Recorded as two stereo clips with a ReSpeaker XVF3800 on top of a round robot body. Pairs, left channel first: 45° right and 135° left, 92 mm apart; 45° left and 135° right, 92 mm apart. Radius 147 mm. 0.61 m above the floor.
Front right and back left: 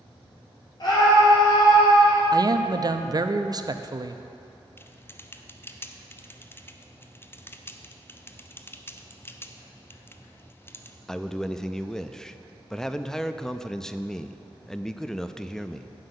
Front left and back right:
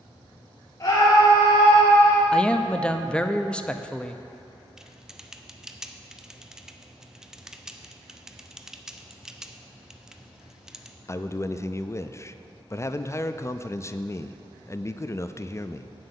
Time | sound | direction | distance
0.8 | a scream | 10° right | 2 m
2.3 | a man speaking | 120° left | 0.7 m
4.8 | typing on a keyboard | 60° right | 0.8 m
11.1 | a man speaking | 35° left | 0.6 m